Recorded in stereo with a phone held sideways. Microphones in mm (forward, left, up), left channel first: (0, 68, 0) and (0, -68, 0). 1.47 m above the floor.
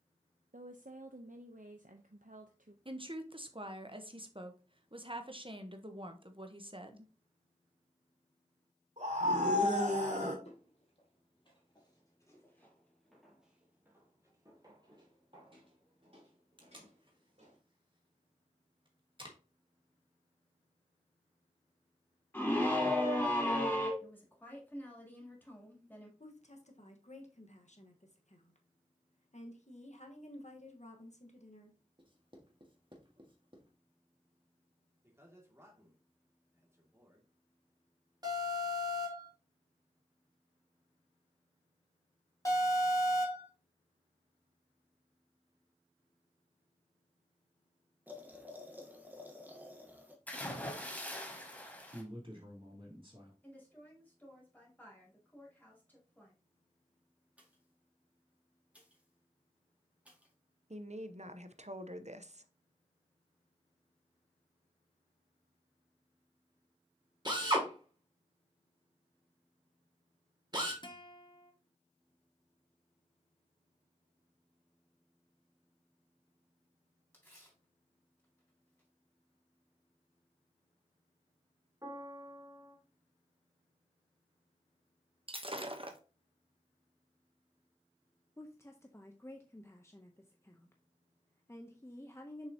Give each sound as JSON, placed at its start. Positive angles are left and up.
{"t": 0.5, "sound": "a woman speaking", "side_deg": -70, "distance_m": 0.7}
{"t": 2.9, "sound": "a woman speaking", "side_deg": -40, "distance_m": 0.9}
{"t": 9.0, "sound": "a scream", "side_deg": -60, "distance_m": 4.0}
{"t": 10.4, "sound": "footsteps", "side_deg": 50, "distance_m": 3.0}
{"t": 16.6, "sound": "tape being pulled", "side_deg": -35, "distance_m": 1.6}
{"t": 22.3, "sound": "a scream", "side_deg": 15, "distance_m": 4.0}
{"t": 24.0, "sound": "a woman speaking", "side_deg": 15, "distance_m": 3.0}
{"t": 26.2, "sound": "a woman speaking", "side_deg": 55, "distance_m": 1.2}
{"t": 32.0, "sound": "writing", "side_deg": -35, "distance_m": 1.4}
{"t": 35.0, "sound": "a man speaking", "side_deg": -20, "distance_m": 2.0}
{"t": 38.2, "sound": "an alarm", "side_deg": -30, "distance_m": 3.0}
{"t": 42.5, "sound": "an alarm", "side_deg": 25, "distance_m": 3.5}
{"t": 48.1, "sound": "boiling", "side_deg": -10, "distance_m": 1.1}
{"t": 50.3, "sound": "a splash", "side_deg": 10, "distance_m": 1.4}
{"t": 51.9, "sound": "a man speaking", "side_deg": -40, "distance_m": 3.0}
{"t": 53.4, "sound": "a woman speaking", "side_deg": 15, "distance_m": 3.0}
{"t": 57.4, "sound": "a pop", "side_deg": -10, "distance_m": 2.0}
{"t": 60.7, "sound": "a woman speaking", "side_deg": -55, "distance_m": 0.7}
{"t": 67.2, "sound": "a drill", "side_deg": -30, "distance_m": 2.0}
{"t": 70.8, "sound": "a guitar", "side_deg": 35, "distance_m": 1.0}
{"t": 77.1, "sound": "tearing paper", "side_deg": 15, "distance_m": 4.0}
{"t": 81.8, "sound": "a piano", "side_deg": -25, "distance_m": 1.6}
{"t": 85.3, "sound": "breaking glass", "side_deg": -40, "distance_m": 0.8}
{"t": 88.4, "sound": "a woman speaking", "side_deg": 20, "distance_m": 0.7}